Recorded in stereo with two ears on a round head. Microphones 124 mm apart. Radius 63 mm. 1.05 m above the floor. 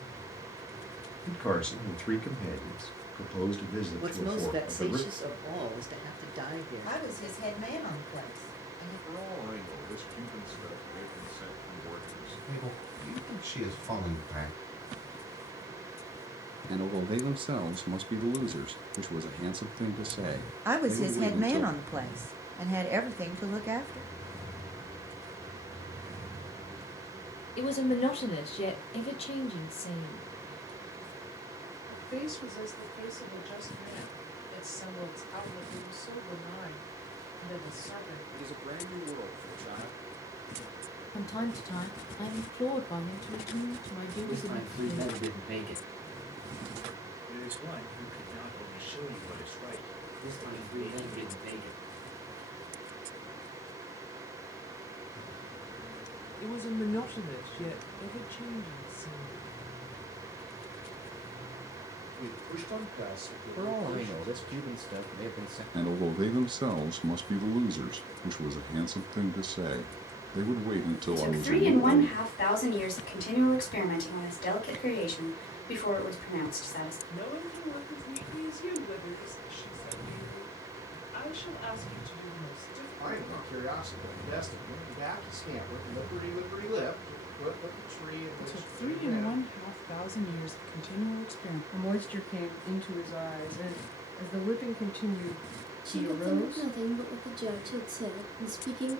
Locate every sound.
1.3 s a man speaking: 10° left (ahead or behind), 1.1 m
4.0 s a man speaking: 35° right (ahead or behind), 0.9 m
6.8 s a woman speaking: 50° left (ahead or behind), 2.5 m
9.1 s a man speaking: 10° right (ahead or behind), 1.2 m
12.5 s a man speaking: 25° right (ahead or behind), 2.5 m
16.7 s a man speaking: 40° right (ahead or behind), 0.6 m
20.6 s a woman speaking: 20° right (ahead or behind), 0.7 m
27.6 s a woman speaking: 45° left (ahead or behind), 1.0 m
31.9 s a woman speaking: 10° left (ahead or behind), 3 m
38.3 s a man speaking: 40° right (ahead or behind), 1.0 m
41.1 s a woman speaking: 25° left (ahead or behind), 0.9 m
44.3 s a man speaking: 75° right (ahead or behind), 2 m
47.3 s a man speaking: 15° right (ahead or behind), 1.7 m
50.2 s a man speaking: 70° right (ahead or behind), 2 m
56.4 s a woman speaking: 15° left (ahead or behind), 0.5 m
62.2 s a man speaking: 80° right, 2.5 m
63.6 s a man speaking: 35° right (ahead or behind), 0.5 m
65.7 s a man speaking: 35° right (ahead or behind), 0.6 m
71.1 s a woman speaking: 70° left (ahead or behind), 2.5 m
77.1 s a woman speaking: 60° left (ahead or behind), 2.5 m
83.0 s a man speaking: 35° right (ahead or behind), 1.5 m
88.4 s a woman speaking: 45° left (ahead or behind), 0.6 m
91.7 s a woman speaking: 10° left (ahead or behind), 1.1 m
95.8 s a woman speaking: 35° right (ahead or behind), 1.2 m